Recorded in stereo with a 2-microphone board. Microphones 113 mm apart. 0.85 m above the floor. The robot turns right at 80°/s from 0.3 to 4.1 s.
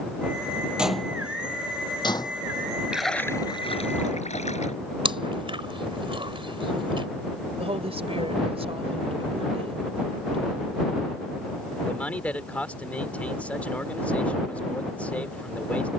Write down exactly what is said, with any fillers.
The Holy Spirit will soften your heart. The money that it cost to maintain such an organization was more than saved from the waste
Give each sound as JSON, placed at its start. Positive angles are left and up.
{"t": 0.8, "sound": "footsteps", "side_deg": -10}
{"t": 2.9, "sound": "a splash", "azimuth_deg": -10}
{"t": 5.0, "sound": "chewing", "side_deg": -50}
{"t": 7.6, "sound": "a woman speaking", "side_deg": -60}
{"t": 11.9, "sound": "a man speaking", "side_deg": 10}